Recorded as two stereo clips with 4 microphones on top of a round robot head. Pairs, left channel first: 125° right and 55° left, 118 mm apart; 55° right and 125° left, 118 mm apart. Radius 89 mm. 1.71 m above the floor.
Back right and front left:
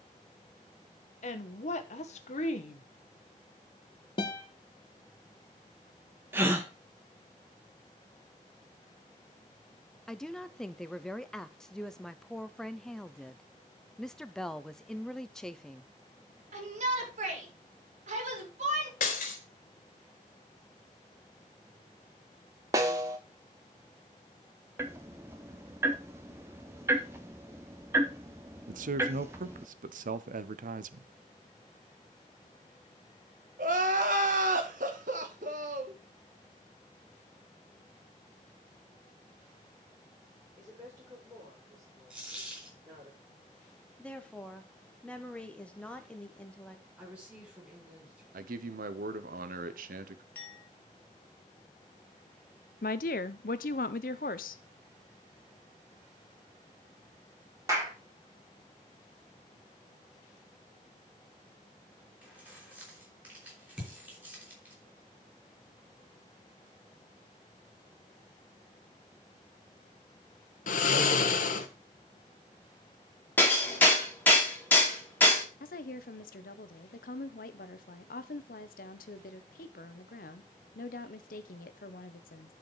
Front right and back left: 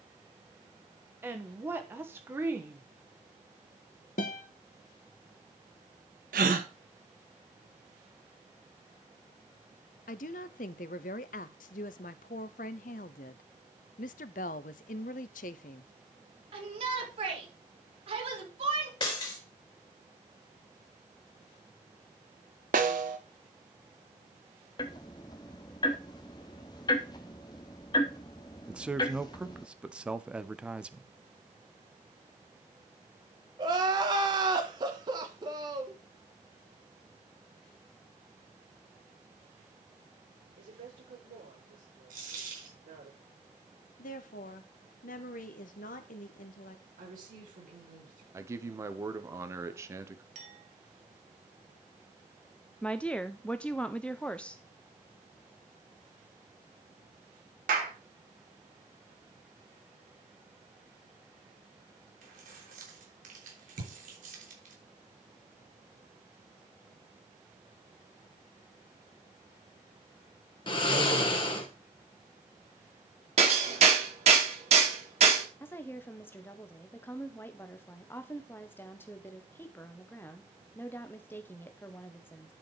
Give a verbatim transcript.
And what a scream! I do not think they were very apt to do as my poor friend Hale did. Mister Bell was inwardly chafing. I'm not afraid! I was born... It serves no purpose but self-advertising. Therefore, memory is not in the intellect I received from England. I give you my word of honor it shan't occur. My dear, what do you want with your horse? From Mister Doubleday, the common white butterfly often flies down to a bit of paper on the ground, no doubt mistaking it for one of its own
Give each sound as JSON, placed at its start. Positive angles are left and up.
{"t": 1.2, "sound": "a woman speaking", "azimuth_deg": -160, "distance_m": 1.1}
{"t": 4.2, "sound": "a guitar", "azimuth_deg": -75, "distance_m": 1.3}
{"t": 6.3, "sound": "a gasp", "azimuth_deg": 125, "distance_m": 1.2}
{"t": 10.1, "sound": "a woman speaking", "azimuth_deg": -40, "distance_m": 0.5}
{"t": 16.5, "sound": "a shout", "azimuth_deg": 85, "distance_m": 4.5}
{"t": 19.0, "sound": "breaking glass", "azimuth_deg": -110, "distance_m": 2.5}
{"t": 22.7, "sound": "a snare drum", "azimuth_deg": 115, "distance_m": 0.8}
{"t": 24.8, "sound": "ticking", "azimuth_deg": -10, "distance_m": 0.6}
{"t": 28.7, "sound": "a man speaking", "azimuth_deg": 45, "distance_m": 0.7}
{"t": 33.6, "sound": "crying", "azimuth_deg": 70, "distance_m": 1.2}
{"t": 40.6, "sound": "a woman speaking", "azimuth_deg": 120, "distance_m": 7.0}
{"t": 42.1, "sound": "a dropped coin", "azimuth_deg": 135, "distance_m": 6.5}
{"t": 44.0, "sound": "a woman speaking", "azimuth_deg": -45, "distance_m": 1.3}
{"t": 47.0, "sound": "a woman speaking", "azimuth_deg": 130, "distance_m": 7.0}
{"t": 48.3, "sound": "a man speaking", "azimuth_deg": 60, "distance_m": 0.9}
{"t": 50.4, "sound": "a clink", "azimuth_deg": 155, "distance_m": 2.0}
{"t": 52.8, "sound": "a woman speaking", "azimuth_deg": -135, "distance_m": 0.6}
{"t": 57.7, "sound": "a clap", "azimuth_deg": 120, "distance_m": 3.5}
{"t": 62.2, "sound": "keys jangling", "azimuth_deg": 130, "distance_m": 4.5}
{"t": 63.8, "sound": "a thud", "azimuth_deg": 135, "distance_m": 6.0}
{"t": 70.7, "sound": "snoring", "azimuth_deg": -105, "distance_m": 1.4}
{"t": 73.4, "sound": "hammering", "azimuth_deg": 160, "distance_m": 1.6}
{"t": 75.6, "sound": "a woman speaking", "azimuth_deg": -125, "distance_m": 0.8}